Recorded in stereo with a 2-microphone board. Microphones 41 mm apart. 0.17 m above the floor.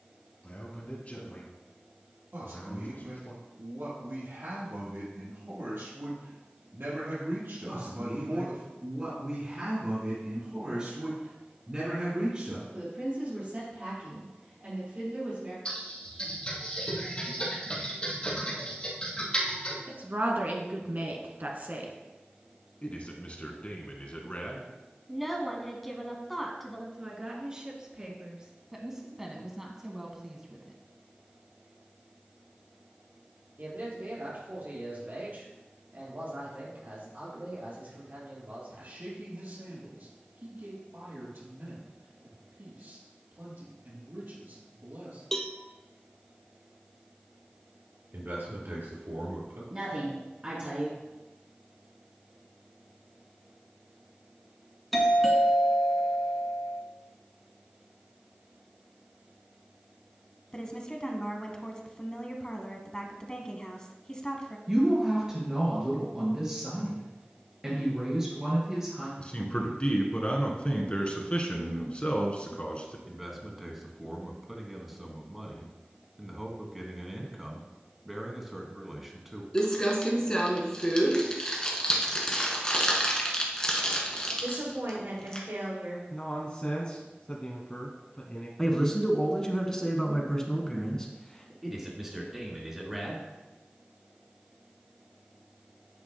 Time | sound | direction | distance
0.4 | a man speaking | 30° left (ahead or behind) | 3 m
2.3 | a man speaking | 65° right (ahead or behind) | 4 m
7.7 | a man speaking | 25° right (ahead or behind) | 3 m
12.7 | a woman speaking | 40° right (ahead or behind) | 4.5 m
15.7 | typing on a keyboard | 25° left (ahead or behind) | 4 m
19.9 | a woman speaking | 50° right (ahead or behind) | 1.6 m
22.8 | a man speaking | 35° left (ahead or behind) | 1.5 m
25.1 | a woman speaking | centre (ahead or behind) | 1.1 m
26.9 | a woman speaking | 20° right (ahead or behind) | 2 m
28.7 | a woman speaking | 15° right (ahead or behind) | 1.4 m
33.6 | a man speaking | 50° right (ahead or behind) | 4 m
38.7 | a man speaking | 60° right (ahead or behind) | 4 m
45.3 | a cowbell | 10° left (ahead or behind) | 0.8 m
48.1 | a man speaking | 60° right (ahead or behind) | 4 m
49.7 | a woman speaking | 35° right (ahead or behind) | 2 m
54.9 | a doorbell | centre (ahead or behind) | 1.9 m
60.5 | a woman speaking | 20° left (ahead or behind) | 1.1 m
64.7 | a woman speaking | 15° right (ahead or behind) | 2.5 m
69.2 | a man speaking | 30° left (ahead or behind) | 1.5 m
73.1 | a man speaking | 5° right (ahead or behind) | 1.6 m
79.5 | crumpling | 20° left (ahead or behind) | 1.7 m
84.4 | a woman speaking | 65° right (ahead or behind) | 4 m
86.1 | a man speaking | 25° left (ahead or behind) | 1.2 m
88.6 | a man speaking | 15° left (ahead or behind) | 1.5 m
91.6 | a man speaking | 10° right (ahead or behind) | 2.5 m